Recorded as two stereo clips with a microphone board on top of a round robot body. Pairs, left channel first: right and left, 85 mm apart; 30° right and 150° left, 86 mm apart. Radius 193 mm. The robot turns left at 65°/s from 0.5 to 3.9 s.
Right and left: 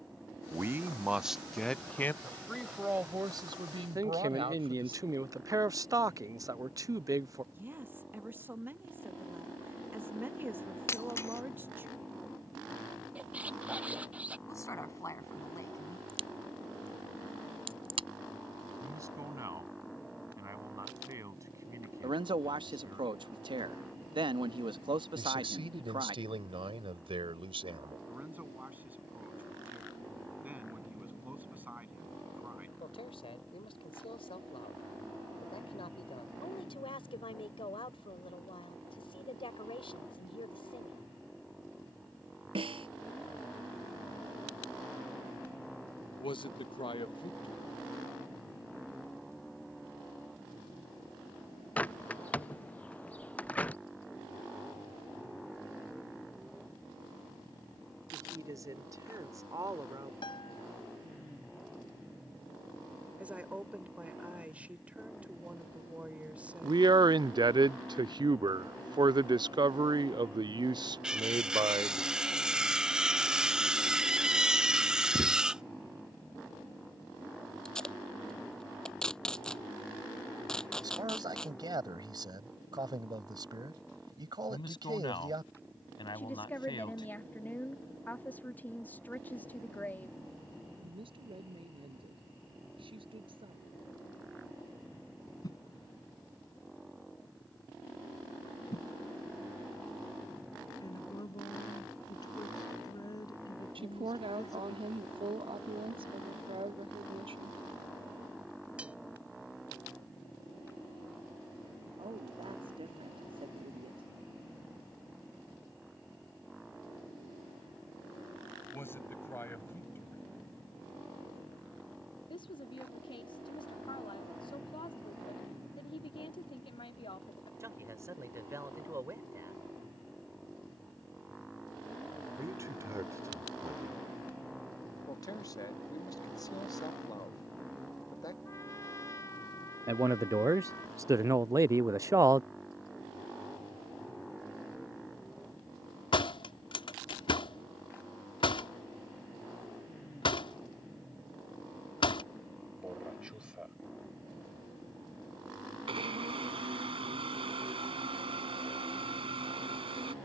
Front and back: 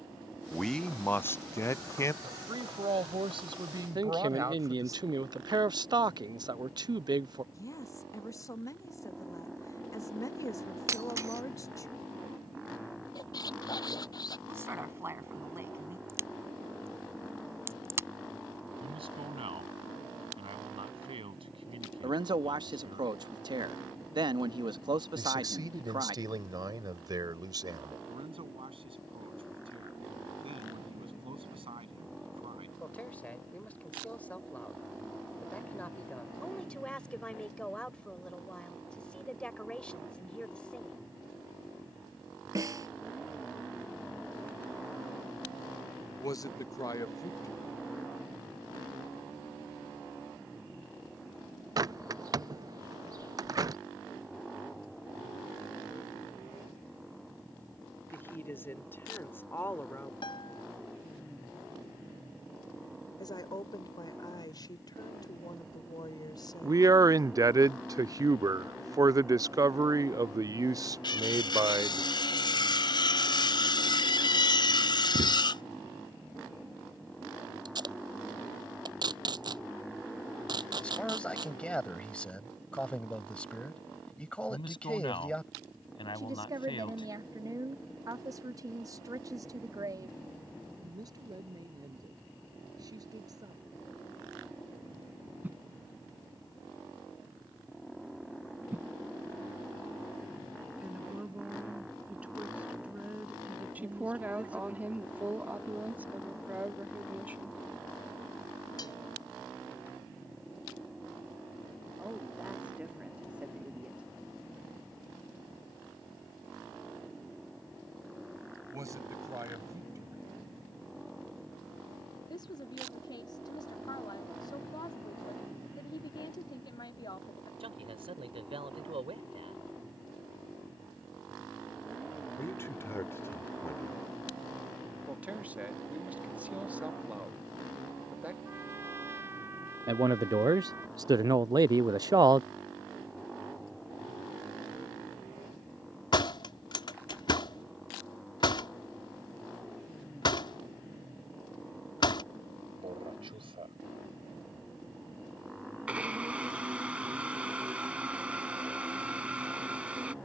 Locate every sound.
0.5 s a man speaking: 60° left; by 2.1 s 45° right
2.2 s a woman speaking: 150° right; by 5.0 s 100° left
4.0 s a man speaking: 130° left
7.5 s a woman speaking: 25° left
10.9 s breaking glass: 150° right
13.2 s a squeak: 15° left
14.5 s a woman speaking: 145° right
16.1 s a crack: 90° left
18.8 s a man speaking: 145° left
22.0 s a man speaking: 115° left
25.1 s a man speaking: 110° left
28.1 s a man speaking: 160° left
32.8 s a man speaking: 100° right
36.4 s a woman speaking: 105° right
42.5 s a snare drum: 100° left
46.2 s a man speaking: 75° right
51.8 s a bird: 165° right
58.1 s a woman speaking: 40° left
60.2 s a guitar: 60° right
63.2 s a woman speaking: 15° left
66.6 s a man speaking: 110° left
71.0 s cutlery clinking: 10° left
75.1 s a thud: 155° left
77.7 s tape being pulled: 170° right
80.8 s a man speaking: 50° left
84.5 s a man speaking: 55° right
86.2 s a woman speaking: 160° right
90.8 s a woman speaking: 105° left
95.4 s a whoosh: 135° right
100.8 s a woman speaking: 135° right
103.8 s a woman speaking: 80° left
108.8 s cutlery clinking: 15° left
112.0 s a woman speaking: 75° left
118.7 s a man speaking: 155° right
122.3 s a woman speaking: 65° right
127.6 s a man speaking: 150° left
132.4 s a man speaking: 35° left
135.1 s a man speaking: 135° right
138.4 s a trumpet: 145° right
139.9 s a man speaking: 130° left
146.1 s a door slam: 65° right
152.8 s a man speaking: 170° left
155.9 s a blender: 75° left